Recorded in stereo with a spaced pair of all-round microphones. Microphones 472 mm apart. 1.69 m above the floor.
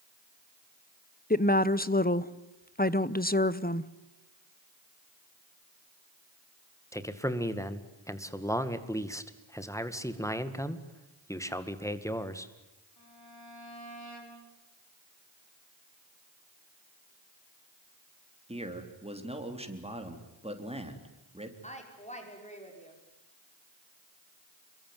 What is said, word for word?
It matters little. I don't deserve them. Take it from me then, and so long at least as I receive my income, you shall be paid yours. Here was no ocean bottom, but land, rich. I quite agree with you.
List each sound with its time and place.
1.3 s a woman speaking: 20° left (ahead or behind), 0.9 m
6.9 s a man speaking: 5° left (ahead or behind), 2.0 m
13.0 s a violin: 50° left (ahead or behind), 8.5 m
18.5 s a man speaking: 10° right (ahead or behind), 3.5 m
21.6 s a woman speaking: 15° left (ahead or behind), 6 m